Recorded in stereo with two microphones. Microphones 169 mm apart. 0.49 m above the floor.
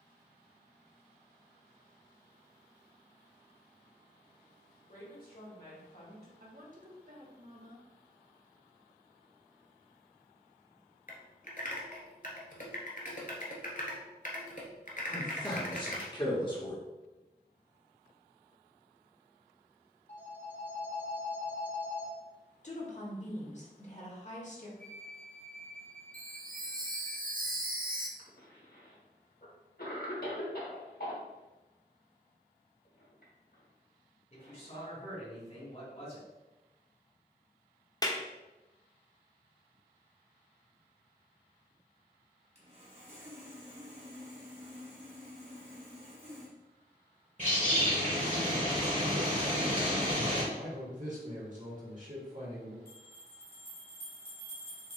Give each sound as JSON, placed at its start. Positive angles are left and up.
{"t": 4.9, "sound": "a woman speaking", "side_deg": 55, "distance_m": 2.0}
{"t": 6.4, "sound": "a woman speaking", "side_deg": -50, "distance_m": 1.1}
{"t": 11.1, "sound": "typing on a keyboard", "side_deg": 55, "distance_m": 1.2}
{"t": 15.1, "sound": "a man speaking", "side_deg": 30, "distance_m": 1.5}
{"t": 20.1, "sound": "a phone ringing", "side_deg": 40, "distance_m": 1.4}
{"t": 22.6, "sound": "a woman speaking", "side_deg": 45, "distance_m": 1.3}
{"t": 24.8, "sound": "a flute", "side_deg": 70, "distance_m": 1.0}
{"t": 26.1, "sound": "a chime", "side_deg": -55, "distance_m": 0.7}
{"t": 28.2, "sound": "a cough", "side_deg": 70, "distance_m": 2.0}
{"t": 34.3, "sound": "a man speaking", "side_deg": 45, "distance_m": 2.5}
{"t": 38.0, "sound": "a clap", "side_deg": 20, "distance_m": 0.5}
{"t": 42.5, "sound": "sawing", "side_deg": -40, "distance_m": 1.4}
{"t": 47.4, "sound": "a bird", "side_deg": -45, "distance_m": 2.0}
{"t": 50.5, "sound": "a man speaking", "side_deg": -45, "distance_m": 1.6}
{"t": 52.9, "sound": "a bell", "side_deg": 70, "distance_m": 2.0}